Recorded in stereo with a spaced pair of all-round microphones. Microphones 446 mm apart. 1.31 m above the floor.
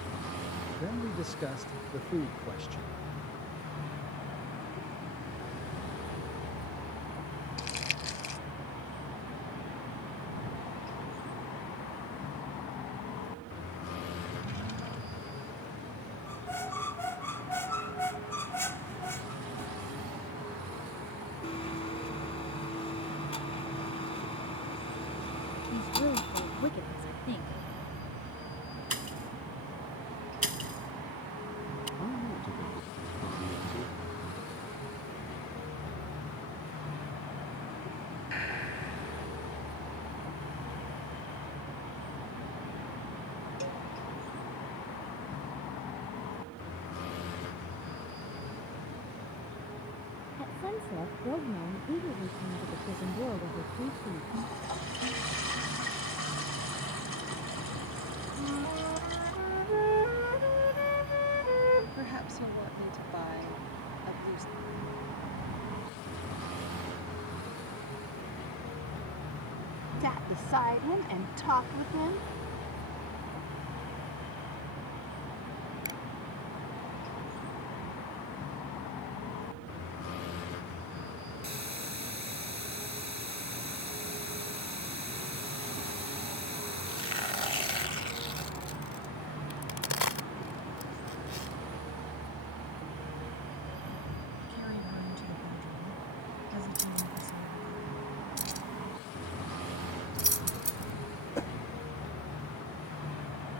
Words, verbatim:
Then we discussed the food question. He's really full of wickedness, I think. At sunset, Rognon eagerly came to the prison door with her three feet. Perhaps you'll want me to buy a blue stone. Sat beside him and talked with him.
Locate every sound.
0.8 s a man speaking: centre (ahead or behind)
7.6 s crumpling: 70° left (ahead or behind)
14.3 s a drawer: 75° right (ahead or behind)
16.3 s a squeak: 5° left (ahead or behind)
21.4 s a blender: 10° left (ahead or behind)
25.7 s a woman speaking: 35° left (ahead or behind)
28.9 s a pop: 50° right (ahead or behind)
32.0 s a man speaking: 10° left (ahead or behind)
38.3 s a gunshot: 65° left (ahead or behind)
43.6 s a cowbell: 60° left (ahead or behind)
50.4 s a woman speaking: 5° left (ahead or behind)
54.3 s a toilet flushing: 50° right (ahead or behind)
58.4 s a flute: 40° right (ahead or behind)
62.0 s a woman speaking: 65° right (ahead or behind)
70.0 s a woman speaking: 50° right (ahead or behind)
75.8 s a finger snap: 10° right (ahead or behind)
81.4 s a hiss: 35° right (ahead or behind)
86.9 s tearing paper: 85° right
89.5 s a crack: 60° left (ahead or behind)
94.4 s a woman speaking: 85° right
96.8 s keys jangling: 70° right (ahead or behind)
101.3 s a whoosh: 5° left (ahead or behind)